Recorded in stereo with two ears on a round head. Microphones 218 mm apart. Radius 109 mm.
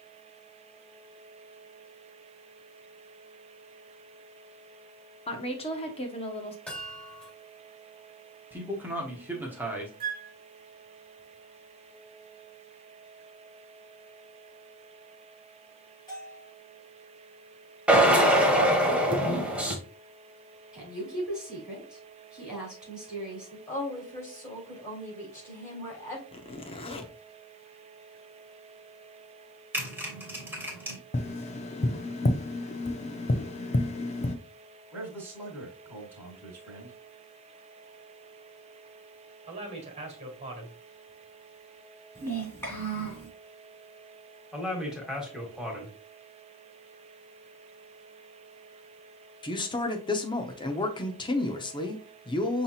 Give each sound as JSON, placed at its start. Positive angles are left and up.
{"t": 5.3, "sound": "a woman speaking", "side_deg": 25, "distance_m": 0.9}
{"t": 6.7, "sound": "a chime", "side_deg": 5, "distance_m": 2.5}
{"t": 8.5, "sound": "a man speaking", "side_deg": -10, "distance_m": 1.1}
{"t": 10.0, "sound": "a flute", "side_deg": -35, "distance_m": 0.5}
{"t": 16.1, "sound": "a bell", "side_deg": 15, "distance_m": 3.5}
{"t": 17.9, "sound": "a drill", "side_deg": -5, "distance_m": 0.9}
{"t": 20.7, "sound": "a woman speaking", "side_deg": -5, "distance_m": 4.0}
{"t": 23.7, "sound": "a woman speaking", "side_deg": 10, "distance_m": 3.5}
{"t": 26.3, "sound": "a zipper", "side_deg": 25, "distance_m": 0.7}
{"t": 29.7, "sound": "typing on a keyboard", "side_deg": -10, "distance_m": 1.5}
{"t": 31.1, "sound": "tapping", "side_deg": 30, "distance_m": 0.5}
{"t": 34.9, "sound": "a man speaking", "side_deg": -10, "distance_m": 1.4}
{"t": 39.5, "sound": "a man speaking", "side_deg": -25, "distance_m": 1.8}
{"t": 42.1, "sound": "a child speaking", "side_deg": 10, "distance_m": 3.0}
{"t": 44.5, "sound": "a man speaking", "side_deg": -5, "distance_m": 1.5}
{"t": 49.4, "sound": "a man speaking", "side_deg": 20, "distance_m": 0.7}